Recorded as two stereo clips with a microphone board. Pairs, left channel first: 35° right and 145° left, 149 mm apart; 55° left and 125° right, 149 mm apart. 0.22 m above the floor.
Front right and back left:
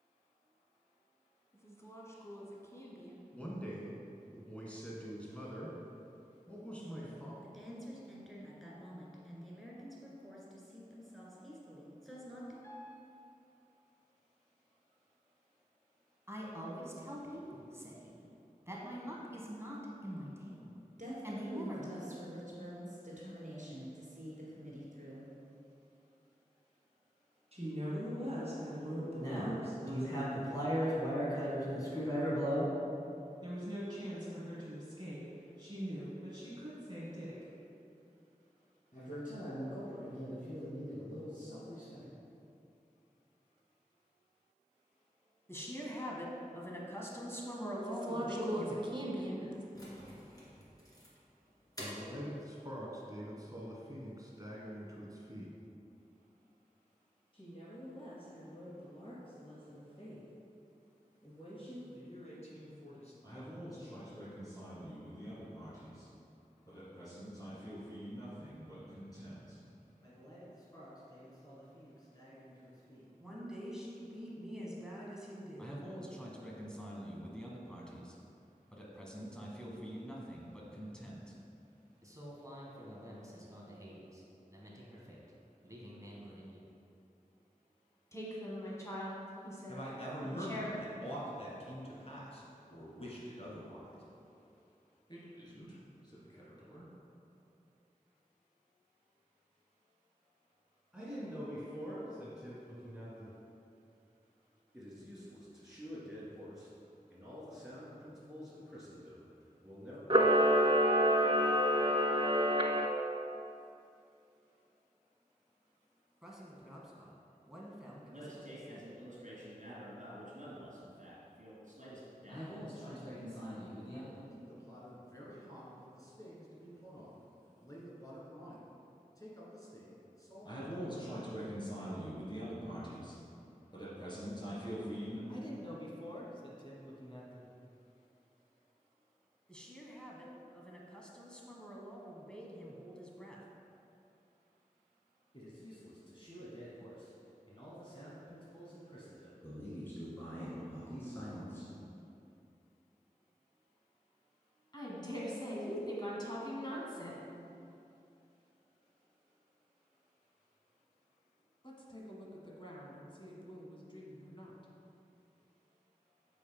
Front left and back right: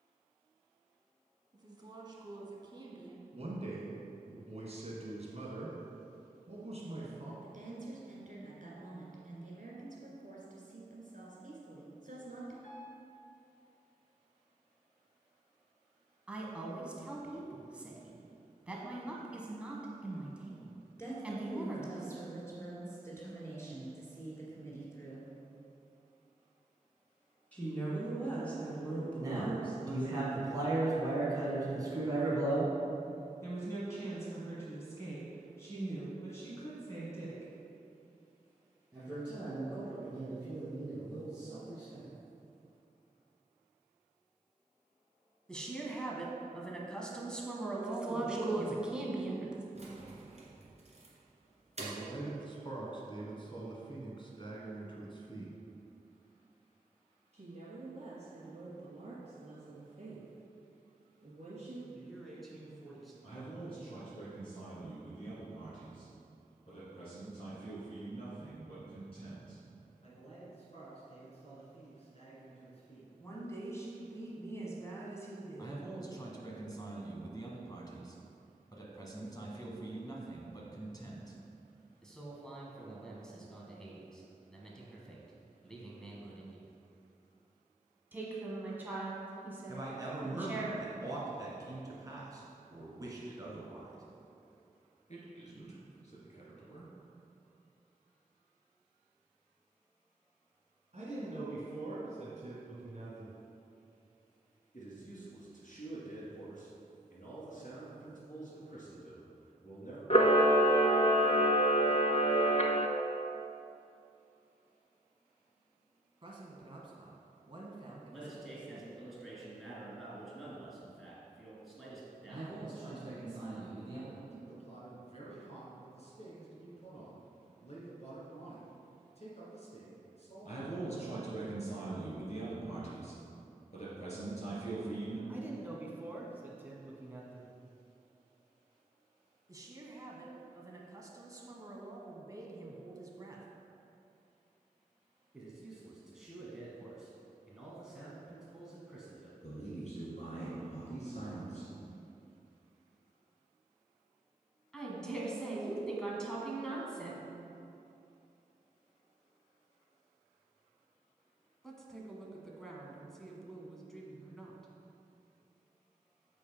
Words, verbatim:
This is logical as it can be. One day, the boy said to his mother, "What was my father?" The dancers entered at that moment, and the Americans were forced to seat themselves hastily so as not to... I always tell people, say, that my luck is not in my tail. Death and they never test Richmond's determination to see the committee through. She nevertheless had learned. Now, do you have the pliers, wire cutters, and screwdriver below? There was no chance for her to escape, she knew, but she could save Dick. After a time, the culprit began to feel the need of a little self-respect. The sheer habit of an accustomed swimmer alone logical as it can be under this. By the light of sparks, David saw the phoenix staggering to its feet. She nevertheless had learned the lark's lesson of faith. And when she... The year eighteen forty-six. I have always tried to reconcile you with the other parties, but at present I feel for you nothing but contempt. By the light of sparks, David saw the phoenix staggering to its feet. One day she beat me as bad as he did. I have always tried to reconcile you with the other parties, but at present I feel for you nothing but contempt. The soul flying from the limbs has gone to Hades, lamenting her fate, leaving manhood in need. Take them, my child, he said. Have I ever murmured at aught that came to pass, or wished it otherwise? It isn't, said the caterpillar. I didn't know before, said Tip, looking at them. It is useless to shoe a dead horse. In all the sound principles of Christendom will never... Crossing the Penobscot, one fell... Let's take as an illustration a matter about which none of us, in fact, feel the slightest doubt. I have always tried to reconcile you with the other. Heat the platter very hot with the steak to be put on. Lay the butter on it. Take up the steak. Salt. I have always tried to reconcile you with the other parties, but at present I feel for you. I didn't know before, said Tip, looking at them. The sheer habit of an accustomed swimmer alone bade him hold his breath. It is useless to shoe a dead horse. In all the sound principles of Christendom, the leaves goodbye in haughty silence. I dare say you think I'm talking nonsense. Let's take a look at the ground and see if Will was dreaming or not.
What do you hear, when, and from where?
1.5 s a woman speaking: 90° right, 1.2 m
3.3 s a man speaking: 115° right, 1.6 m
7.4 s a woman speaking: 125° right, 2 m
12.6 s a piano: 35° left, 1.4 m
16.3 s a woman speaking: 170° left, 1.1 m
21.0 s a woman speaking: 125° left, 2.5 m
27.5 s a woman speaking: 135° left, 2 m
29.2 s a man speaking: 80° right, 1.9 m
33.4 s a woman speaking: 110° left, 1.5 m
38.9 s a man speaking: 45° right, 2.5 m
45.5 s a woman speaking: 15° right, 1.0 m
47.8 s a woman speaking: 155° left, 1.1 m
49.8 s keys jangling: 95° right, 1.9 m
51.8 s a man speaking: 95° left, 1.5 m
57.3 s a woman speaking: 85° right, 2.5 m
61.9 s a man speaking: 35° right, 2 m
63.2 s a man speaking: 20° left, 2.5 m
70.0 s a man speaking: 25° left, 2.5 m
73.2 s a woman speaking: 70° left, 1.4 m
75.6 s a man speaking: 45° left, 1.2 m
82.0 s a man speaking: 135° left, 1.4 m
88.1 s a woman speaking: 65° right, 1.6 m
89.7 s a man speaking: 65° right, 1.9 m
95.1 s a man speaking: 25° left, 2.5 m
100.9 s a man speaking: 130° right, 2.5 m
104.7 s a man speaking: 60° left, 2 m
110.1 s a camera shutter: 95° left, 0.5 m
116.2 s a man speaking: 130° right, 1.2 m
118.1 s a man speaking: 145° left, 2.5 m
122.3 s a man speaking: 80° right, 1.6 m
124.3 s a man speaking: 25° left, 2 m
130.4 s a man speaking: 20° left, 2.5 m
135.3 s a man speaking: 55° right, 1.3 m
139.5 s a woman speaking: 110° right, 1.0 m
145.3 s a man speaking: 40° right, 1.1 m
149.4 s a man speaking: 40° left, 1.7 m
154.7 s a woman speaking: 25° right, 1.6 m
161.6 s a woman speaking: 30° right, 1.2 m